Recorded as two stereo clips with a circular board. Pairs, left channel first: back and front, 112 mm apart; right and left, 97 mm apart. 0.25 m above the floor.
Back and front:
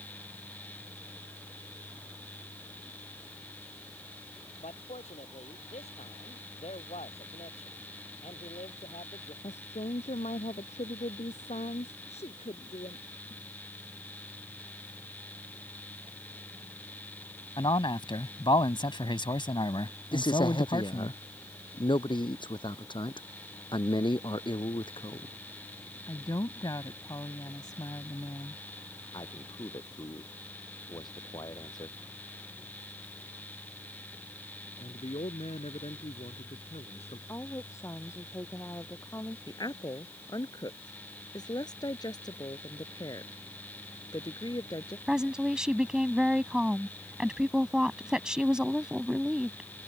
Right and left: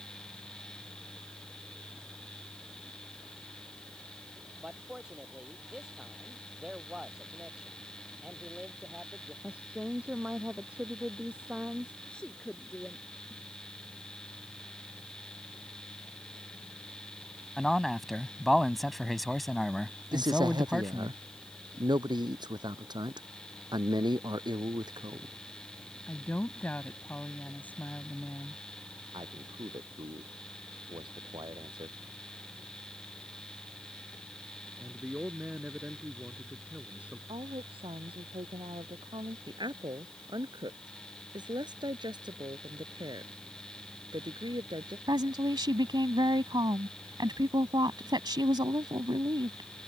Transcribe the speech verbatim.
But fortunately, this time, there was a connection, and he lived to have the gift. A stranger might have attributed these signs. She could be an... Anon after, Balin sent for his horse and armor, this and so would depart from her. Nobody eats with appetite, and many are ill with cold. I don't doubt it, Pollyanna, smiled the man. I can prove it to you, was the quiet answer. And the old man evidently wanted to tell him something. All which signs are taken out of the common food. The apple, uncooked, is less digestible than the pear. The degree of digestion... Presently she became very calm, and people thought that she was a little relieved.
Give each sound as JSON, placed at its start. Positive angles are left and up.
{"t": 4.6, "sound": "a man speaking", "azimuth_deg": 170}
{"t": 9.4, "sound": "a woman speaking", "azimuth_deg": 170}
{"t": 12.1, "sound": "a woman speaking", "azimuth_deg": -170}
{"t": 17.6, "sound": "a man speaking", "azimuth_deg": 180}
{"t": 20.1, "sound": "a man speaking", "azimuth_deg": 135}
{"t": 26.1, "sound": "a woman speaking", "azimuth_deg": -155}
{"t": 29.1, "sound": "a man speaking", "azimuth_deg": 130}
{"t": 34.8, "sound": "a man speaking", "azimuth_deg": 165}
{"t": 37.3, "sound": "a woman speaking", "azimuth_deg": 115}
{"t": 39.5, "sound": "a woman speaking", "azimuth_deg": 130}
{"t": 45.1, "sound": "a woman speaking", "azimuth_deg": 80}